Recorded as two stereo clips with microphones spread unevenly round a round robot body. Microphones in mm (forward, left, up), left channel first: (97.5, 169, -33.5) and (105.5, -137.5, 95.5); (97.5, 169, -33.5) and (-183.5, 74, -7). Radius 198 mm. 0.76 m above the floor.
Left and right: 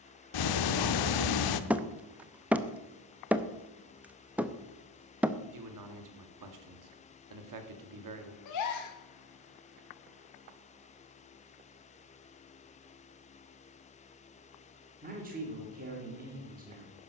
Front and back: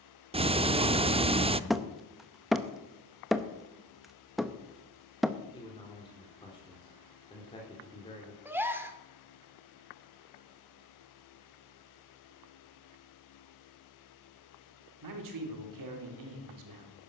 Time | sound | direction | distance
0.3 | ticking | 125° left | 0.7 m
1.7 | hammering | 95° left | 0.6 m
5.5 | a man speaking | 55° right | 2.5 m
8.4 | a gasp | 115° left | 1.7 m
15.0 | a man speaking | 165° right | 2.5 m